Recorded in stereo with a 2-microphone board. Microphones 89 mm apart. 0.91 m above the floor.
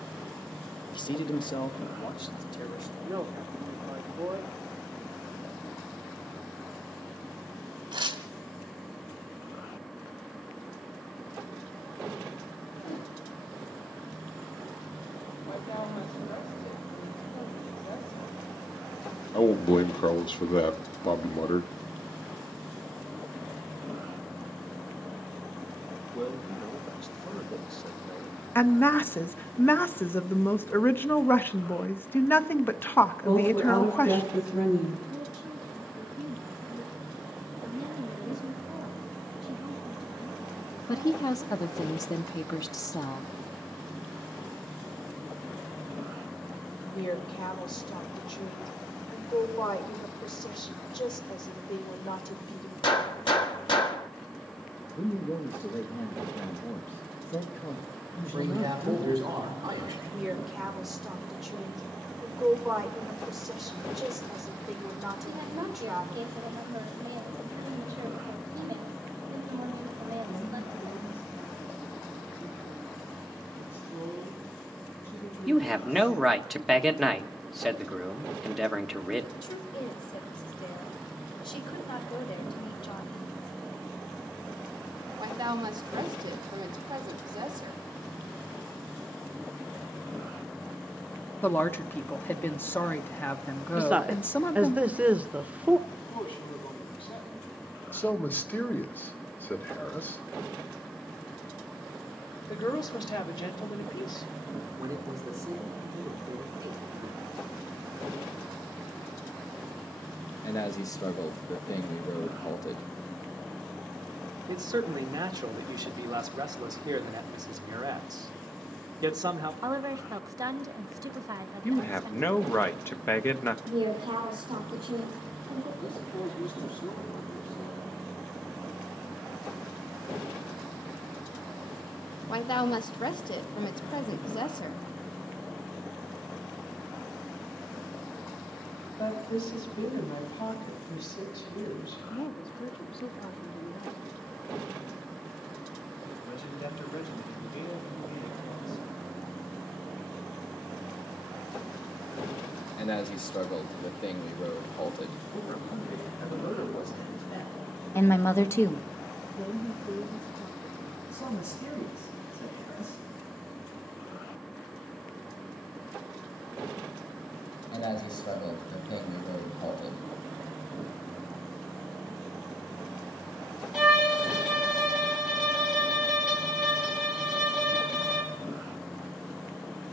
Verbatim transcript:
He seated himself and watched the terrorist. Yo, my boy. I won't blame Carlos for that, Bobby muttered. Well, you know, that's the fun of it, said May. And masses, masses of the most original Russian boys do nothing but talk of the eternal question. With running. But he has other things than papers to sell. Mere camels stop the train and go by in a procession just as if they were not impeding. When you rode the right hand of the brown horse, said Carlos, bring down holders on. Mere camels stop the train and go by in a procession just as if they were not impeding travel. In the number of males and premature before females, with the morning of the males selected them. You have no right to beg at night, said the groom, endeavoring to rid. The truth is, said Missus Darrow, she could not go there to meet John Eames. Why, thou must wrest it from its present possessor. The larger people had been sorry to have them go. Besides, and some of as them... this is the fool... So mysterious, said Harris. The girls must have a gentleman apiece. When it was the same little And as he struggled, the thing we rode halted. It's certainly natural that you should be less restless here than at Missus Murat's. Yet somehow... Oliver felt stunned and stupefied by the You have spectacle. No right to beg at night. Mere cattle stop the train. I suppose Mister Silverberg said. Why, thou must wrest it from its present possessor. But this has been in my pocket for six years. No, it was Bridget so far from doing that. Regiment after regiment, brigade after brigade at once. And as he struggled, the thing we rode halted. Over a hundred, and the murder wasn't in his bed. And my mother, too. Then he filled his pocket. So mysterious, said Harris. And as he struggled, the thing we rode halted.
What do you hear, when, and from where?
0.9 s a man speaking: 55° left (ahead or behind), 0.6 m
3.0 s a man speaking: 35° right (ahead or behind), 1.7 m
7.9 s tearing paper: 60° right (ahead or behind), 2.5 m
12.7 s a whoosh: 5° left (ahead or behind), 9.5 m
15.4 s a woman speaking: 75° left (ahead or behind), 3 m
19.3 s a man speaking: 60° left (ahead or behind), 0.8 m
26.1 s a man speaking: 5° left (ahead or behind), 1.1 m
28.6 s a woman speaking: 25° left (ahead or behind), 0.6 m
33.2 s a woman speaking: 35° left (ahead or behind), 8 m
35.1 s a woman speaking: 5° right (ahead or behind), 9 m
40.9 s a woman speaking: 40° left (ahead or behind), 0.5 m
46.9 s a woman speaking: 65° left (ahead or behind), 3 m
52.8 s a gunshot: 65° left (ahead or behind), 1.5 m
55.0 s a man speaking: 30° left (ahead or behind), 1.2 m
58.3 s a man speaking: 45° right (ahead or behind), 6.5 m
60.0 s a woman speaking: 5° right (ahead or behind), 4 m
65.2 s a woman speaking: 40° right (ahead or behind), 3.5 m
70.2 s a woman speaking: 30° left (ahead or behind), 8 m
75.5 s a man speaking: centre (ahead or behind), 1.3 m
79.3 s a woman speaking: 65° left (ahead or behind), 3 m
85.2 s a woman speaking: 55° right (ahead or behind), 1.6 m
91.4 s a woman speaking: 20° left (ahead or behind), 0.8 m
93.8 s a woman speaking: 15° right (ahead or behind), 0.7 m
95.9 s a man speaking: 75° left (ahead or behind), 7 m
97.9 s a man speaking: 20° left (ahead or behind), 1.6 m
102.5 s a woman speaking: 55° left (ahead or behind), 2.5 m
104.8 s a man speaking: 35° right (ahead or behind), 3 m
110.4 s a man speaking: 40° left (ahead or behind), 0.6 m
114.5 s a man speaking: 50° right (ahead or behind), 1.4 m
119.6 s a woman speaking: 40° right (ahead or behind), 0.7 m
121.6 s a man speaking: 25° left (ahead or behind), 0.9 m
123.6 s a woman speaking: 75° right (ahead or behind), 2.5 m
125.8 s a man speaking: 60° left (ahead or behind), 8 m
132.3 s a woman speaking: 55° left (ahead or behind), 0.8 m
139.0 s a woman speaking: 70° left (ahead or behind), 5 m
142.1 s a woman speaking: 80° left, 1.3 m
146.2 s a man speaking: 55° left (ahead or behind), 5.5 m
152.8 s a man speaking: 65° left (ahead or behind), 1.3 m
155.3 s a man speaking: 60° left (ahead or behind), 6 m
157.9 s a woman speaking: 30° left (ahead or behind), 0.9 m
159.3 s a woman speaking: 20° left (ahead or behind), 1.4 m
161.1 s a man speaking: 30° left (ahead or behind), 7.5 m
167.7 s a man speaking: 65° left (ahead or behind), 6.5 m
173.7 s a violin: 10° right (ahead or behind), 3 m